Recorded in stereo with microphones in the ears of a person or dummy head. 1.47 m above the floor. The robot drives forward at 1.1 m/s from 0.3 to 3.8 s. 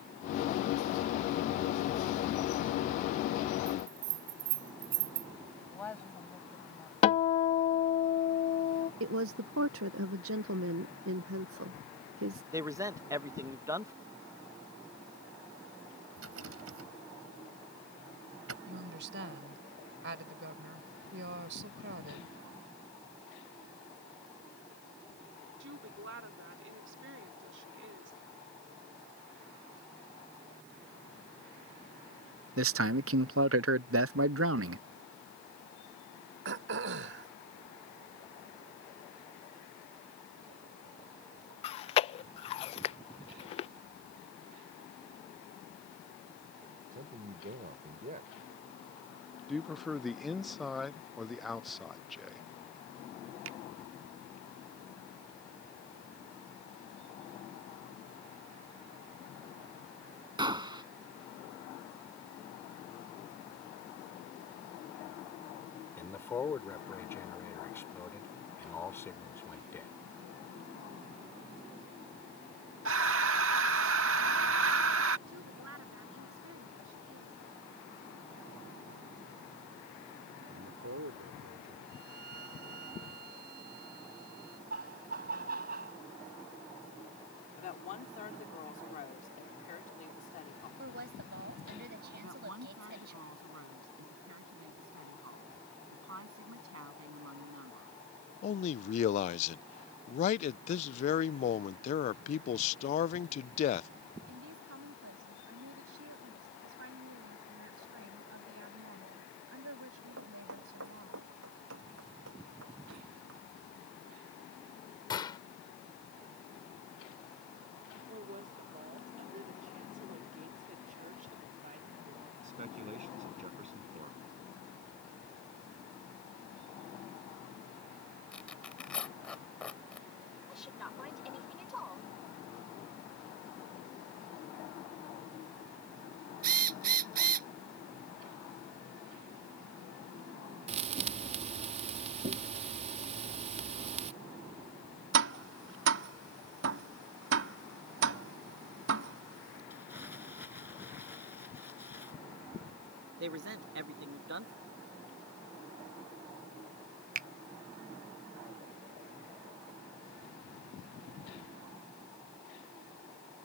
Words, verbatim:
It was the portrait of a gentleman in pencil. His... They resent everything you've done for them. You understand, added the governor. We are so crowded. You'll be glad of that, inexperienced as she is. This time the king plotted her death by drowning. Do you prefer the inside or the outside, Jay? And the forward rep ray generator exploded, and all signals went dead. One-third of the girls arose and prepared to leave the study hall. Where was the vault? Under the chancel of Gates Ventures. One-third of the girls arose and prepared to leave the study hall. Pi Sigma Tau being among the number. Only realize it. Right at this very moment, there are people starving to death. In these common places, a native Shia East is finding relief in that stream of the Yardi under which we have labored so long. Speculations of Jefferson Park. I should not mind anything at all. They resent everything you've done for them.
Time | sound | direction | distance
3.7 | a bell | 70° right (ahead or behind) | ?
5.7 | a woman speaking | 5° left (ahead or behind) | ?
7.0 | a guitar | 40° left (ahead or behind) | ?
9.0 | a woman speaking | 75° right (ahead or behind) | ?
12.5 | a man speaking | 20° right (ahead or behind) | ?
16.2 | a rattle | 85° right | ?
18.7 | a woman speaking | 60° right (ahead or behind) | ?
25.6 | a woman speaking | 65° right (ahead or behind) | ?
32.6 | a man speaking | 65° right (ahead or behind) | ?
36.5 | throat clearing | 65° right (ahead or behind) | ?
41.6 | chewing | 25° left (ahead or behind) | ?
46.9 | a man speaking | 45° right (ahead or behind) | ?
49.5 | a man speaking | 5° right (ahead or behind) | ?
53.5 | a finger snap | 75° right (ahead or behind) | ?
60.4 | a gunshot | 25° right (ahead or behind) | ?
66.0 | a man speaking | 10° left (ahead or behind) | ?
72.8 | breathing | 75° right (ahead or behind) | ?
75.3 | a woman speaking | 85° right | ?
80.5 | a man speaking | 75° right (ahead or behind) | ?
81.9 | a violin | 55° right (ahead or behind) | ?
84.7 | laughter | 50° right (ahead or behind) | ?
87.6 | a woman speaking | 40° left (ahead or behind) | ?
90.8 | a woman speaking | 55° right (ahead or behind) | ?
92.2 | a woman speaking | 90° right | ?
98.4 | a man speaking | 45° left (ahead or behind) | ?
104.3 | a woman speaking | 80° right | ?
110.2 | footsteps | 70° right (ahead or behind) | ?
115.1 | a gunshot | 15° left (ahead or behind) | ?
118.1 | a woman speaking | 45° right (ahead or behind) | ?
122.4 | a man speaking | 40° right (ahead or behind) | ?
128.3 | tearing paper | centre (ahead or behind) | ?
130.5 | a woman speaking | 5° right (ahead or behind) | ?
136.4 | a drill | 50° right (ahead or behind) | ?
140.7 | a thud | 40° right (ahead or behind) | ?
145.1 | tapping | 65° right (ahead or behind) | ?
149.7 | crumpling | 15° right (ahead or behind) | ?
153.2 | a man speaking | 70° right (ahead or behind) | ?
157.2 | a finger snap | 50° right (ahead or behind) | ?